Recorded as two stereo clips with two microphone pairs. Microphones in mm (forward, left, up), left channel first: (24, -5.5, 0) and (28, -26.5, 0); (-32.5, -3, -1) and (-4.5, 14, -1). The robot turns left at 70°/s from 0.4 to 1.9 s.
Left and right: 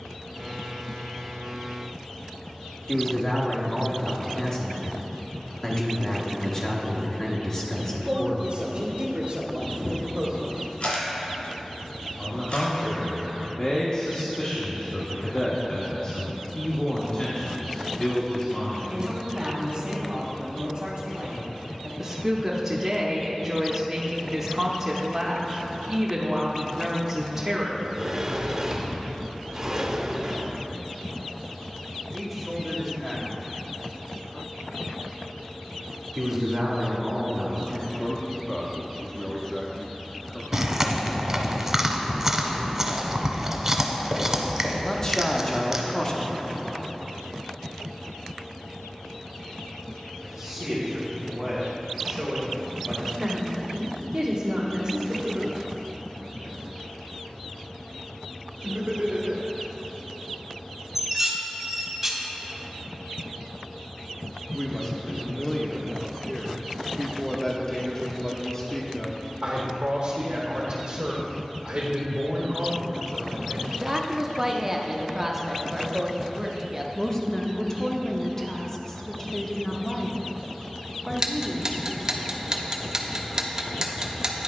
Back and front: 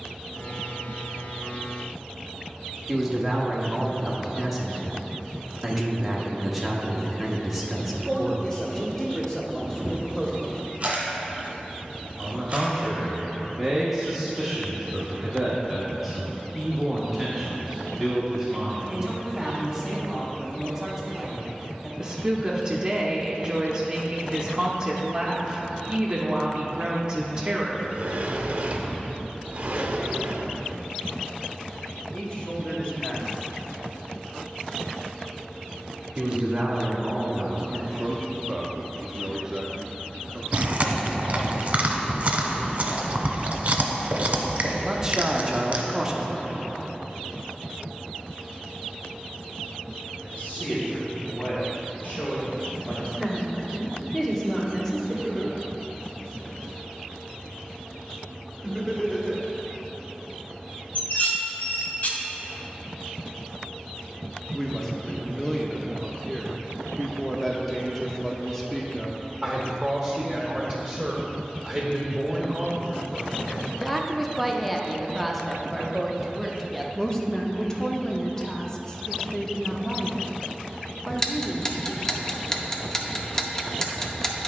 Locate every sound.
2.9 s a man speaking: 115° left, 1.0 m
7.9 s a man speaking: 80° right, 1.6 m
9.6 s a camera shutter: 80° left, 2 m
12.2 s a man speaking: 115° left, 0.9 m
18.9 s a man speaking: 50° right, 1.6 m
22.0 s a woman speaking: 20° right, 0.8 m
27.8 s a sliding door: 15° right, 0.6 m
32.1 s a man speaking: 160° right, 1.1 m
36.1 s a man speaking: 15° right, 1.3 m
37.9 s a man speaking: 65° left, 0.6 m
40.5 s chewing: 10° right, 0.8 m
44.8 s a man speaking: 80° left, 0.7 m
50.2 s a man speaking: 155° right, 2 m
53.2 s a woman speaking: 85° right, 1.4 m
55.2 s laughter: 75° right, 1.5 m
61.0 s dishes clattering: 150° right, 0.8 m
64.5 s a woman speaking: 140° left, 0.7 m
69.4 s a man speaking: 65° right, 1.3 m
73.8 s a woman speaking: 70° right, 0.6 m
77.0 s a woman speaking: 155° left, 0.7 m
81.1 s ticking: 90° right, 0.6 m